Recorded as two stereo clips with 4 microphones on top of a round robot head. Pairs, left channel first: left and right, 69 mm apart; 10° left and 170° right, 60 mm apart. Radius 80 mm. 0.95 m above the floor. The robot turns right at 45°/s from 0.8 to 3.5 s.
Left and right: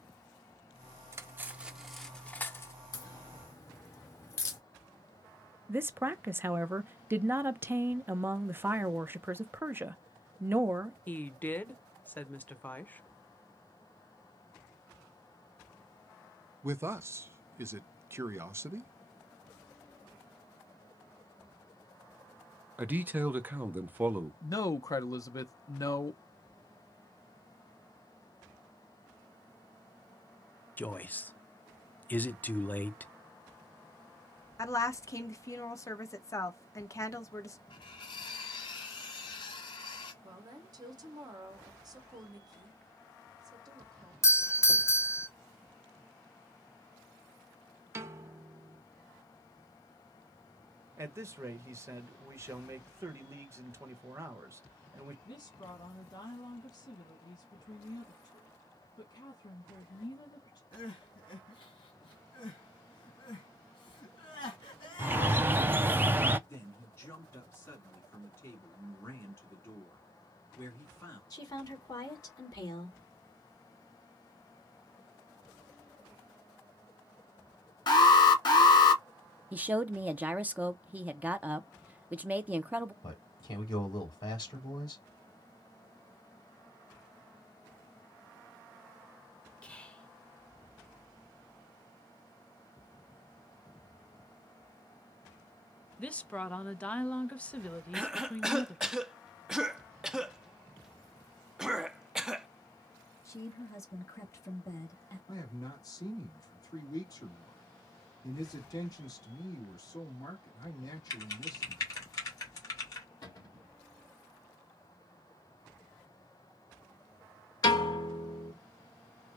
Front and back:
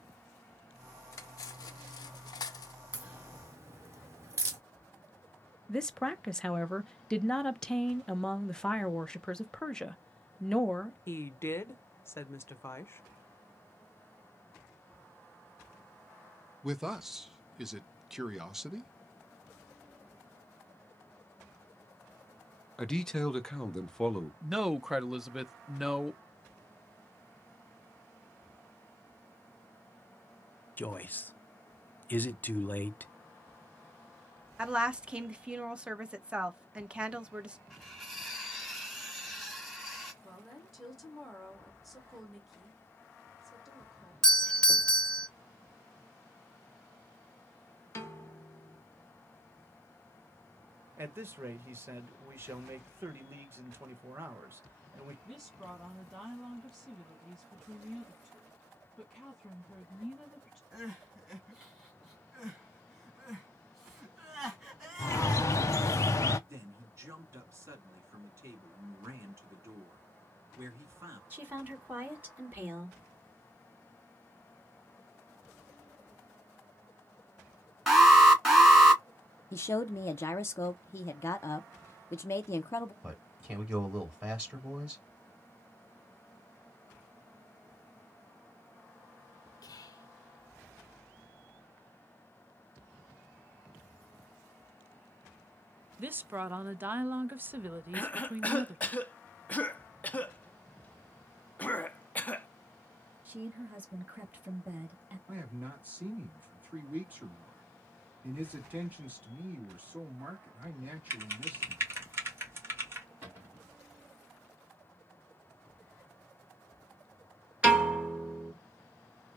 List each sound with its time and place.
1.1 s cutlery clinking: 35° right, 0.5 m; by 2.7 s 35° left, 0.5 m
2.9 s a crack: 120° left, 1.4 m; by 4.6 s 145° left, 1.4 m
5.7 s a woman speaking: 60° right, 0.7 m
11.1 s a woman speaking: 35° left, 0.7 m
16.6 s a man speaking: 90° right, 0.6 m
22.8 s a man speaking: 60° right, 0.7 m
24.4 s a man speaking: 110° left, 0.5 m
30.8 s a man speaking: 45° left, 0.6 m
34.6 s a woman speaking: 120° left, 1.0 m
37.7 s cutlery clinking: 105° left, 1.7 m
40.2 s a woman speaking: 80° right, 1.5 m
44.2 s a doorbell: 85° left, 1.2 m
47.9 s a piano: 35° right, 0.8 m
51.0 s a man speaking: 130° right, 1.1 m
55.2 s a woman speaking: 95° left, 1.6 m
60.7 s crying: 110° left, 2.5 m
65.0 s a bird: 25° right, 0.5 m
66.5 s a man speaking: 150° left, 2 m
71.3 s a woman speaking: 130° left, 2.5 m
77.9 s an alarm: 110° left, 2.5 m
79.5 s a woman speaking: 25° right, 0.6 m
83.0 s a man speaking: 120° left, 3 m
89.6 s whispering: 15° left, 0.6 m
96.0 s a woman speaking: 155° left, 0.6 m
97.9 s a cough: 15° right, 0.6 m
103.2 s a woman speaking: 135° left, 1.2 m
105.3 s a man speaking: 130° left, 1.6 m
111.1 s typing on a keyboard: 140° left, 1.7 m
113.2 s a cupboard door: 135° left, 2 m
117.6 s a piano: 125° left, 2.5 m